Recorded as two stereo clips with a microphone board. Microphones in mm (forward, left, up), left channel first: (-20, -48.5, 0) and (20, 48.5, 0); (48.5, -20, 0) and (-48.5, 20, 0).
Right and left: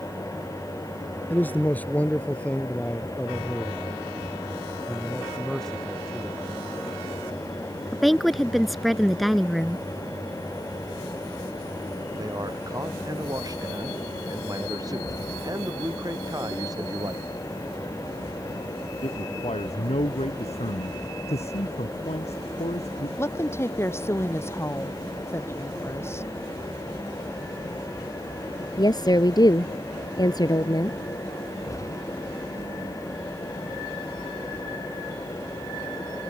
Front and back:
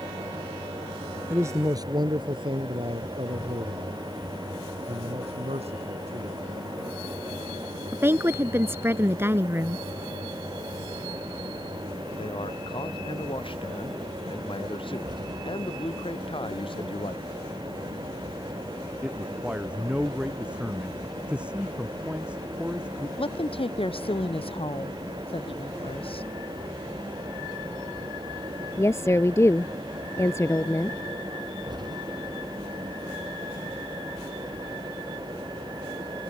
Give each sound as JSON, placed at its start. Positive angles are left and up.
{"t": 1.3, "sound": "a man speaking", "azimuth_deg": -165}
{"t": 7.9, "sound": "a woman speaking", "azimuth_deg": 160}
{"t": 12.2, "sound": "a man speaking", "azimuth_deg": 15}
{"t": 19.0, "sound": "a man speaking", "azimuth_deg": -120}
{"t": 23.2, "sound": "a woman speaking", "azimuth_deg": -45}
{"t": 28.8, "sound": "a woman speaking", "azimuth_deg": -75}